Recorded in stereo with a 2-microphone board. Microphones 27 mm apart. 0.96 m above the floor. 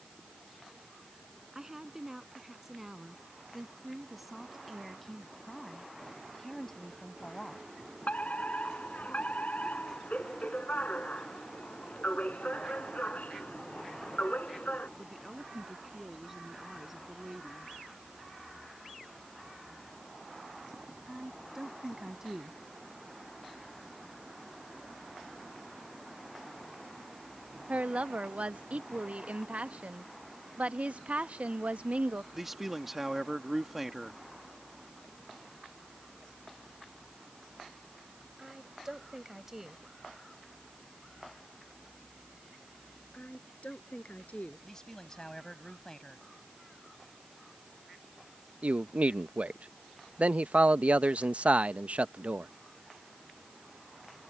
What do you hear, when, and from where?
1.5 s a woman speaking: 15° right (ahead or behind); by 7.7 s 30° left (ahead or behind)
8.1 s a fire alarm: 75° left (ahead or behind)
15.0 s a woman speaking: 10° right (ahead or behind)
21.1 s a woman speaking: 20° right (ahead or behind)
27.7 s a woman speaking: 65° right (ahead or behind)
32.3 s a man speaking: 10° right (ahead or behind)
38.4 s a woman speaking: 15° right (ahead or behind)
43.1 s a woman speaking: 80° left
44.6 s a man speaking: 20° left (ahead or behind)
48.6 s a man speaking: 65° right (ahead or behind)